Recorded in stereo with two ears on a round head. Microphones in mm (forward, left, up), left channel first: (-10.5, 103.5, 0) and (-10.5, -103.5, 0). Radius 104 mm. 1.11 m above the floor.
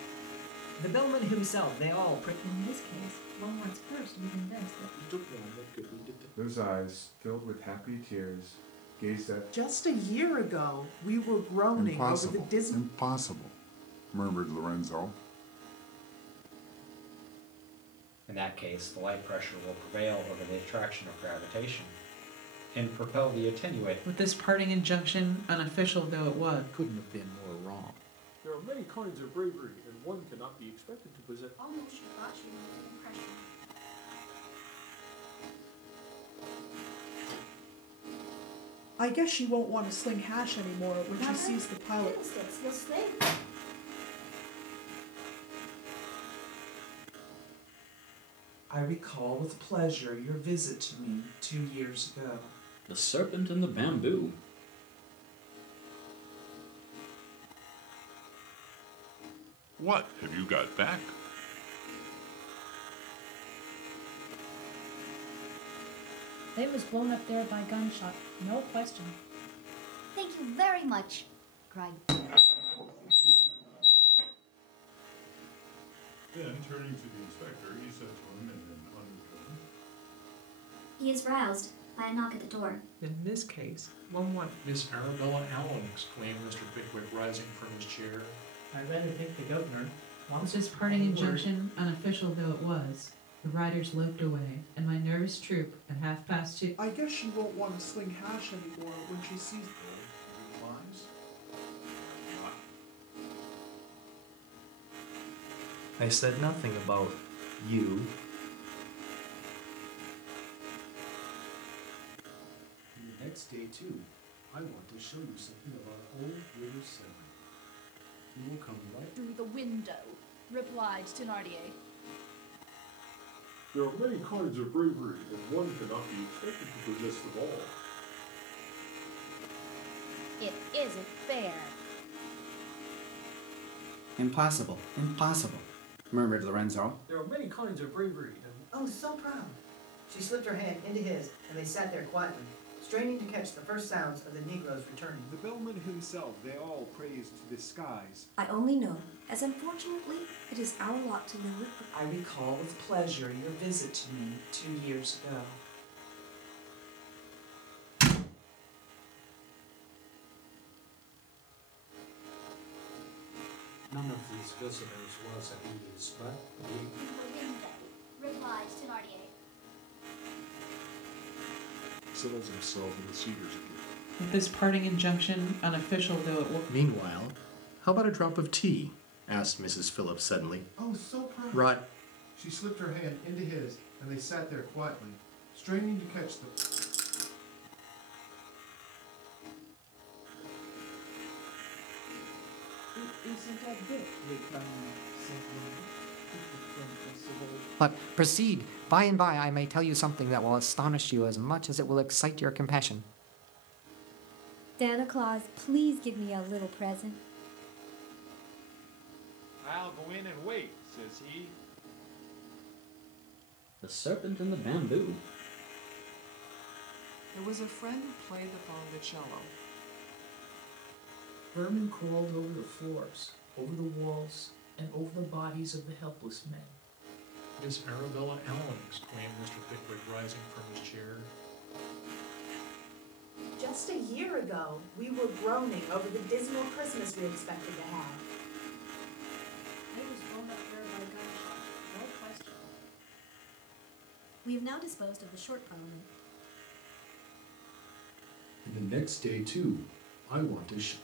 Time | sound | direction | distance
0.8 | a man speaking | 60° left (ahead or behind) | 0.9 m
2.4 | a woman speaking | 45° left (ahead or behind) | 1.9 m
5.0 | a man speaking | 5° left (ahead or behind) | 2 m
6.4 | a man speaking | 40° right (ahead or behind) | 1.2 m
9.5 | a woman speaking | 50° left (ahead or behind) | 0.9 m
11.8 | a man speaking | 15° left (ahead or behind) | 0.5 m
18.3 | a man speaking | 30° right (ahead or behind) | 1.9 m
24.1 | a woman speaking | 45° right (ahead or behind) | 1.3 m
26.7 | a man speaking | centre (ahead or behind) | 0.8 m
28.4 | a man speaking | 15° right (ahead or behind) | 1.3 m
31.6 | a woman speaking | 45° right (ahead or behind) | 5.5 m
37.2 | a microwave | 65° right (ahead or behind) | 4.5 m
39.0 | a woman speaking | 35° left (ahead or behind) | 1.2 m
41.1 | a woman speaking | 50° right (ahead or behind) | 5.5 m
43.2 | knocking | 5° left (ahead or behind) | 1.4 m
48.7 | a woman speaking | 65° right (ahead or behind) | 3.5 m
52.9 | a man speaking | 35° left (ahead or behind) | 1.1 m
59.8 | a man speaking | 75° right (ahead or behind) | 0.6 m
66.6 | a woman speaking | 40° right (ahead or behind) | 1.0 m
70.2 | a woman speaking | 40° right (ahead or behind) | 0.9 m
72.1 | a fire alarm | centre (ahead or behind) | 1.4 m
76.3 | a man speaking | 50° right (ahead or behind) | 5 m
81.0 | a woman speaking | 45° right (ahead or behind) | 4 m
83.0 | a woman speaking | 70° right (ahead or behind) | 1.5 m
84.6 | a man speaking | 60° right (ahead or behind) | 2.5 m
88.7 | a man speaking | 65° right (ahead or behind) | 5 m
90.4 | a woman speaking | 80° right | 4.5 m
96.8 | a woman speaking | 35° left (ahead or behind) | 1.3 m
99.8 | a man speaking | 45° right (ahead or behind) | 5.5 m
106.0 | a man speaking | 65° right (ahead or behind) | 1.3 m
113.0 | a man speaking | 70° right (ahead or behind) | 3.5 m
119.2 | a woman speaking | 35° right (ahead or behind) | 0.8 m
123.7 | a man speaking | 40° right (ahead or behind) | 2.5 m
130.4 | a woman speaking | 15° right (ahead or behind) | 0.6 m
134.2 | a man speaking | 25° right (ahead or behind) | 1.1 m
137.1 | a man speaking | 70° right (ahead or behind) | 3 m
138.7 | a man speaking | 50° right (ahead or behind) | 5.5 m
145.2 | a man speaking | 10° right (ahead or behind) | 1.3 m
148.4 | a woman speaking | 40° right (ahead or behind) | 2 m
151.9 | a woman speaking | 60° right (ahead or behind) | 4.5 m
158.0 | a door slam | 45° right (ahead or behind) | 6 m
163.9 | a man speaking | 10° left (ahead or behind) | 2 m
167.0 | a woman speaking | 75° right (ahead or behind) | 5 m
172.1 | a man speaking | 30° right (ahead or behind) | 1.2 m
174.2 | a woman speaking | 30° left (ahead or behind) | 1.2 m
176.7 | a man speaking | 65° left (ahead or behind) | 0.7 m
180.8 | a man speaking | 70° right (ahead or behind) | 4.5 m
186.6 | a rattle | 45° right (ahead or behind) | 1.2 m
192.9 | a woman speaking | 25° left (ahead or behind) | 1.5 m
197.8 | a man speaking | 85° right | 0.5 m
204.8 | a woman speaking | 25° right (ahead or behind) | 0.6 m
209.6 | a man speaking | 25° right (ahead or behind) | 1.1 m
213.8 | a man speaking | 30° right (ahead or behind) | 0.8 m
217.3 | a woman speaking | 75° right (ahead or behind) | 1.3 m
221.5 | a woman speaking | 65° right (ahead or behind) | 3.5 m
227.6 | a man speaking | 70° right (ahead or behind) | 1.6 m
233.6 | a woman speaking | 30° right (ahead or behind) | 3.5 m
239.9 | a woman speaking | 10° right (ahead or behind) | 2.5 m
244.4 | a woman speaking | 60° left (ahead or behind) | 1.1 m
248.7 | a man speaking | 60° right (ahead or behind) | 3 m